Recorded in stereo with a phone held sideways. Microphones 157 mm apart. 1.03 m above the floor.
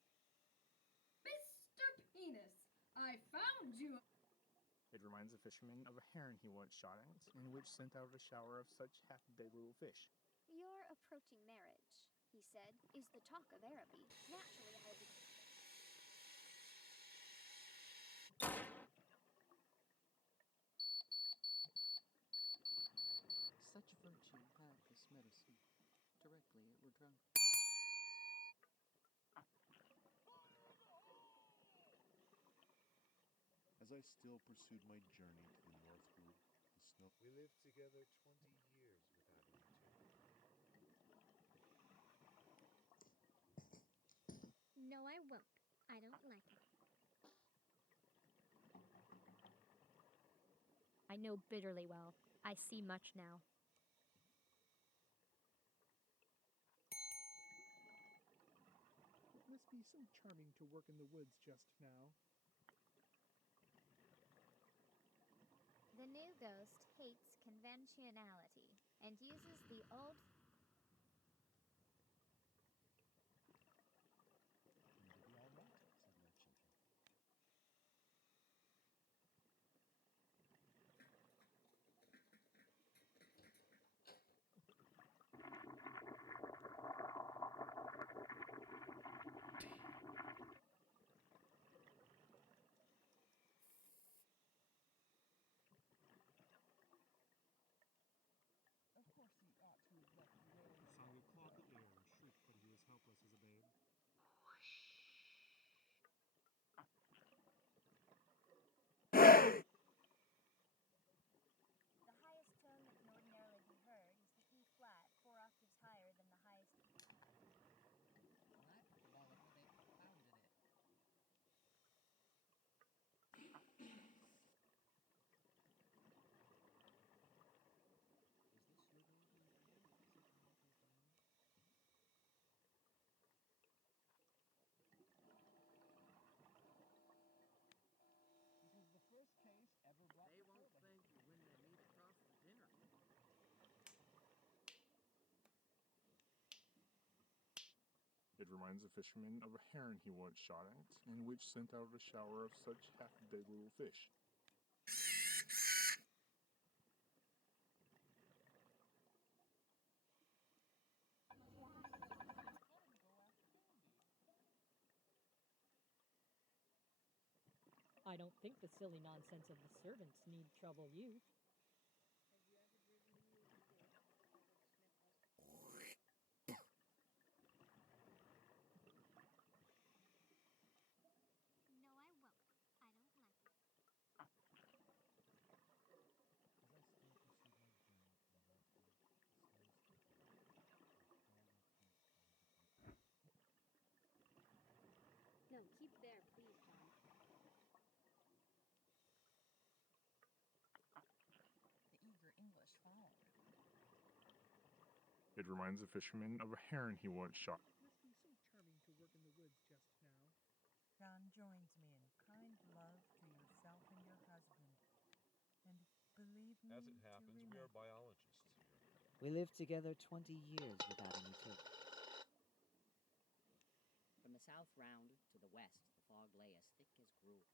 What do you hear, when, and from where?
1.2 s a shout: 75° left (ahead or behind)
4.9 s a man speaking: 25° left (ahead or behind)
10.5 s a woman speaking: centre (ahead or behind)
14.1 s sawing: 75° right (ahead or behind)
18.4 s a gunshot: 10° left (ahead or behind)
20.8 s an alarm clock: 35° left (ahead or behind)
23.6 s a woman speaking: 30° left (ahead or behind)
27.4 s a bell: 65° right (ahead or behind)
30.3 s a man speaking: 20° left (ahead or behind)
33.8 s a man speaking: 60° left (ahead or behind)
37.2 s a man speaking: 85° left
42.6 s footsteps: 60° left (ahead or behind)
44.8 s a woman speaking: 80° right
47.2 s a snare drum: 5° left (ahead or behind)
48.7 s knocking: 85° left
51.1 s a woman speaking: 10° right (ahead or behind)
56.9 s a bell: 75° left (ahead or behind)
59.3 s a man speaking: 50° right (ahead or behind)
65.9 s a woman speaking: 20° right (ahead or behind)
69.3 s an explosion: 5° left (ahead or behind)
75.0 s a man speaking: 65° left (ahead or behind)
81.0 s dishes clattering: 90° left
83.3 s a sliding door: 75° left (ahead or behind)
85.3 s boiling: 25° left (ahead or behind)
89.6 s whispering: 10° right (ahead or behind)
93.6 s a hiss: 75° left (ahead or behind)
99.0 s a woman speaking: 80° left
100.8 s a man speaking: 50° left (ahead or behind)
104.2 s a whoosh: centre (ahead or behind)
109.1 s a scream: 70° left (ahead or behind)
112.1 s a woman speaking: 15° left (ahead or behind)
117.0 s crushing: 25° left (ahead or behind)
118.6 s a man speaking: 70° left (ahead or behind)
123.3 s throat clearing: 55° left (ahead or behind)
128.5 s a man speaking: 85° left
135.2 s a buzzer: 80° left
138.6 s a man speaking: 50° left (ahead or behind)
140.2 s a woman speaking: 10° left (ahead or behind)
143.9 s a finger snap: 5° right (ahead or behind)
148.4 s a man speaking: 35° right (ahead or behind)
154.9 s a camera shutter: 70° right (ahead or behind)
161.3 s tapping: 35° right (ahead or behind)
162.7 s a woman speaking: 35° left (ahead or behind)
168.1 s a woman speaking: 40° right (ahead or behind)
172.3 s a woman speaking: 85° left
175.4 s throat clearing: 65° right (ahead or behind)
181.7 s a woman speaking: 5° left (ahead or behind)
186.6 s a man speaking: 60° left (ahead or behind)
192.8 s a whoosh: 60° left (ahead or behind)
195.5 s a woman speaking: 85° left
201.9 s a woman speaking: 75° left (ahead or behind)
205.4 s a man speaking: 10° right (ahead or behind)
207.7 s a man speaking: 5° left (ahead or behind)
211.0 s a woman speaking: 15° left (ahead or behind)
216.7 s a man speaking: 5° left (ahead or behind)
219.2 s a man speaking: 40° left (ahead or behind)
220.6 s a dropped coin: 30° right (ahead or behind)
224.2 s a man speaking: 60° left (ahead or behind)